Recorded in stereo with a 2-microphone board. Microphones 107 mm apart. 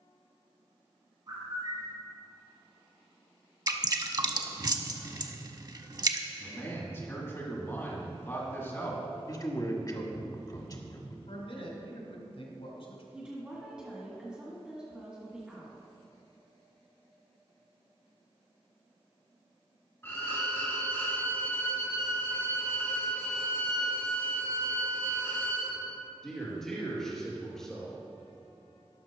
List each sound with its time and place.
1.3 s a bird: 40° right (ahead or behind), 2.5 m
3.7 s dripping: 40° right (ahead or behind), 0.7 m
6.4 s a man speaking: 25° left (ahead or behind), 2 m
9.3 s a man speaking: 40° left (ahead or behind), 1.4 m
11.3 s a man speaking: 65° left (ahead or behind), 2.5 m
13.1 s a woman speaking: 10° right (ahead or behind), 1.9 m
20.0 s a violin: 25° left (ahead or behind), 2 m
26.2 s a man speaking: 5° left (ahead or behind), 3.5 m